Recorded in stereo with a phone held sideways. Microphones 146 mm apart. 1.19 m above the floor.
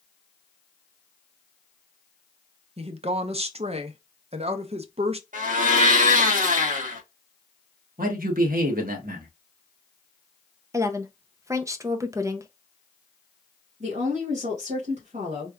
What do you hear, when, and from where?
2.8 s a woman speaking: 45° right (ahead or behind), 0.6 m
5.3 s a blender: 65° right (ahead or behind), 1.2 m
8.0 s a man speaking: 80° right, 1.2 m
10.7 s a woman speaking: 20° right (ahead or behind), 0.6 m
13.8 s a woman speaking: 50° right (ahead or behind), 1.6 m